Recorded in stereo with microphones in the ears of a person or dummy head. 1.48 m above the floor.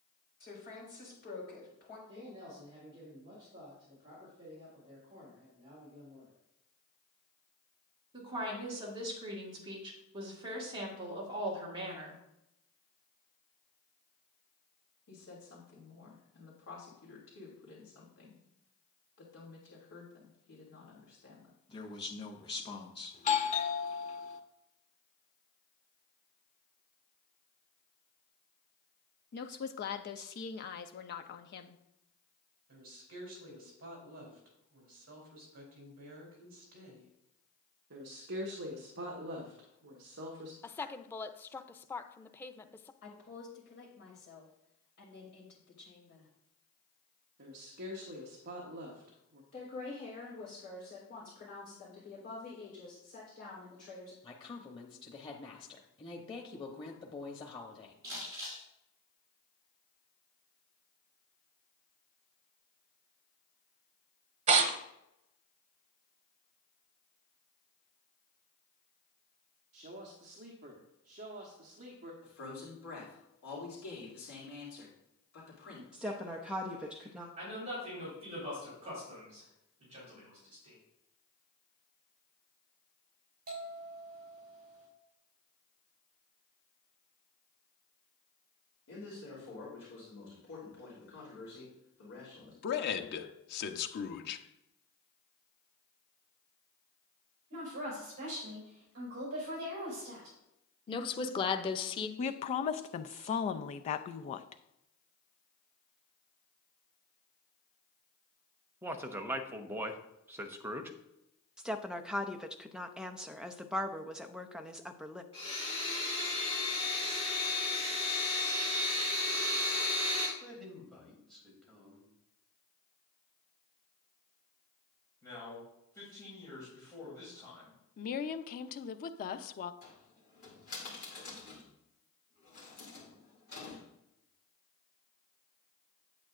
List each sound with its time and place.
0.4 s a woman speaking: 50° left (ahead or behind), 4.5 m
2.1 s a man speaking: 25° right (ahead or behind), 3 m
8.1 s a woman speaking: 25° right (ahead or behind), 1.8 m
15.1 s a woman speaking: 70° left (ahead or behind), 2.5 m
21.7 s a man speaking: 30° left (ahead or behind), 1.3 m
23.1 s a doorbell: 30° left (ahead or behind), 0.8 m
29.3 s a woman speaking: 55° left (ahead or behind), 0.7 m
32.7 s a woman speaking: 50° right (ahead or behind), 3.5 m
37.9 s a woman speaking: 55° right (ahead or behind), 1.1 m
40.6 s a woman speaking: 10° left (ahead or behind), 0.6 m
43.0 s a woman speaking: 60° left (ahead or behind), 3 m
47.4 s a woman speaking: 45° right (ahead or behind), 1.2 m
49.5 s a woman speaking: 50° left (ahead or behind), 3.5 m
54.2 s a woman speaking: 25° left (ahead or behind), 0.9 m
58.0 s crumpling: 20° right (ahead or behind), 4 m
64.5 s tearing paper: 35° right (ahead or behind), 0.8 m
69.7 s a man speaking: 40° right (ahead or behind), 1.3 m
72.2 s a man speaking: 70° left (ahead or behind), 3 m
75.9 s a woman speaking: 5° right (ahead or behind), 0.5 m
77.4 s a man speaking: 35° right (ahead or behind), 4 m
83.5 s a bell: 45° right (ahead or behind), 5 m
88.9 s a man speaking: 70° left (ahead or behind), 3 m
92.6 s a man speaking: 60° left (ahead or behind), 0.9 m
97.5 s a woman speaking: 45° right (ahead or behind), 4.5 m
100.9 s a woman speaking: 25° left (ahead or behind), 0.7 m
102.2 s a woman speaking: 40° left (ahead or behind), 0.5 m
108.8 s a man speaking: 10° right (ahead or behind), 0.7 m
111.6 s a woman speaking: 5° right (ahead or behind), 0.6 m
115.3 s a blender: 30° left (ahead or behind), 3 m
120.4 s a man speaking: centre (ahead or behind), 3 m
125.2 s a man speaking: 20° left (ahead or behind), 3 m
128.0 s a woman speaking: 45° left (ahead or behind), 0.7 m
129.8 s a cupboard door: 50° left (ahead or behind), 2.5 m